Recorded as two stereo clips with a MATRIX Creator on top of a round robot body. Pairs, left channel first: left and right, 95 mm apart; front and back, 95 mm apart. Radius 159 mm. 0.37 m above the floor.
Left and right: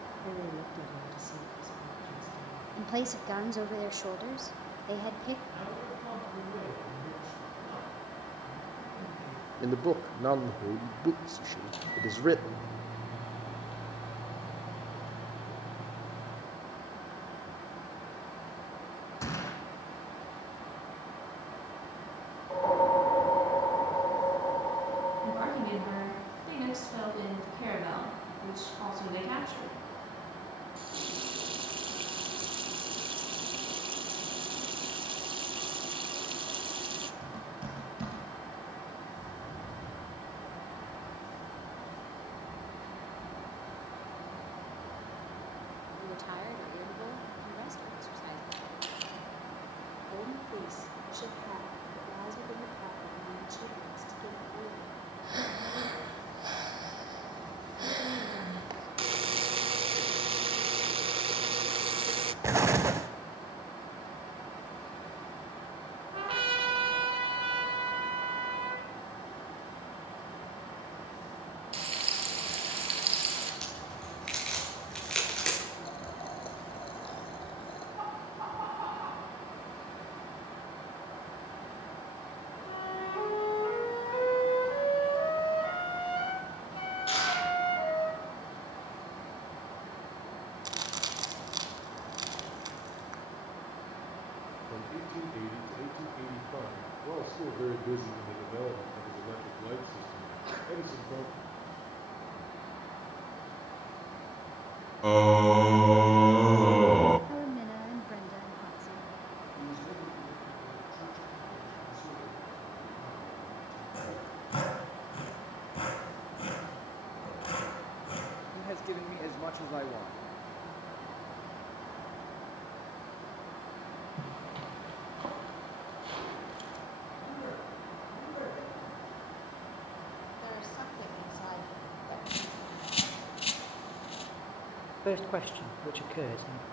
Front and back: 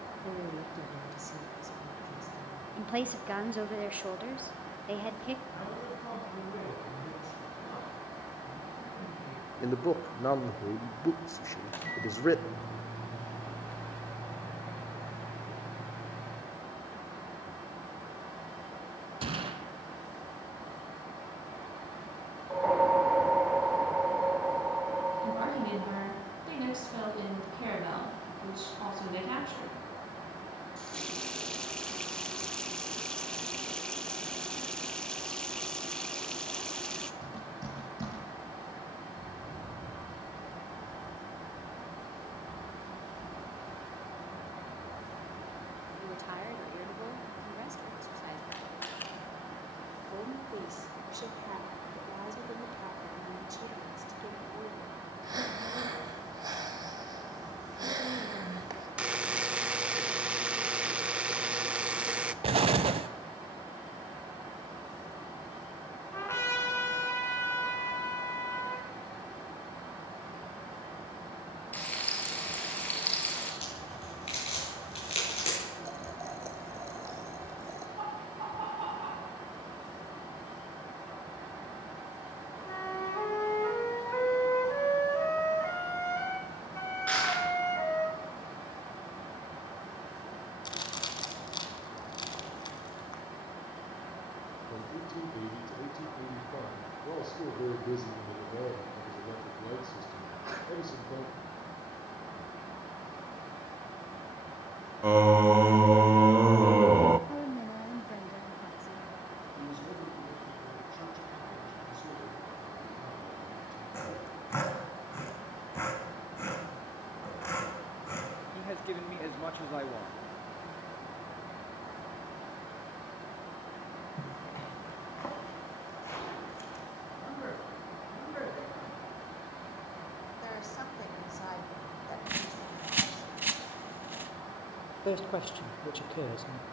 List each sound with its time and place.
0.2 s a woman speaking: 140° right, 1.5 m; by 2.8 s 115° right, 2.5 m
2.8 s a woman speaking: 110° right, 1.5 m
5.5 s a man speaking: 55° right, 7 m
9.6 s a man speaking: 50° right, 1.2 m
11.7 s a microwave: 70° left, 2.5 m
19.2 s a gunshot: 150° left, 1.4 m
22.5 s a whoosh: 105° left, 0.9 m
25.2 s a woman speaking: 140° right, 6.5 m
30.8 s a running tap: 80° right, 1.3 m
37.2 s typing on a keyboard: 125° right, 8.5 m
39.2 s footsteps: 130° right, 4 m; by 45.9 s 165° right, 11 m
46.0 s a woman speaking: 130° right, 1.9 m
48.5 s a camera shutter: 70° right, 2 m
50.1 s a woman speaking: 135° right, 2 m
55.2 s breathing: 130° right, 2.5 m
59.0 s a buzzer: 100° right, 0.8 m
62.4 s an explosion: 155° right, 1.0 m
66.1 s a trumpet: 65° right, 3.5 m
71.7 s frying: 70° right, 4 m
73.6 s a crack: 5° left, 10 m
75.8 s boiling: 120° left, 2 m
78.0 s laughter: 150° right, 6 m
82.6 s a flute: 65° left, 3.5 m
87.1 s crushing: 80° left, 6.5 m
90.7 s a crack: 40° right, 1.9 m
94.7 s a man speaking: 20° right, 2.5 m
100.3 s a sneeze: 120° right, 5.5 m
105.0 s singing: 170° left, 0.8 m
107.3 s a woman speaking: 5° right, 1.1 m
109.6 s a man speaking: 140° left, 7.5 m
113.9 s sawing: 65° left, 4 m
118.5 s a man speaking: 55° left, 1.5 m
124.2 s a zipper: 60° right, 3.5 m
127.2 s a man speaking: 80° left, 7.5 m
130.4 s a woman speaking: 55° left, 3 m
132.3 s a bird: 110° left, 1.3 m
135.1 s a man speaking: 20° left, 1.8 m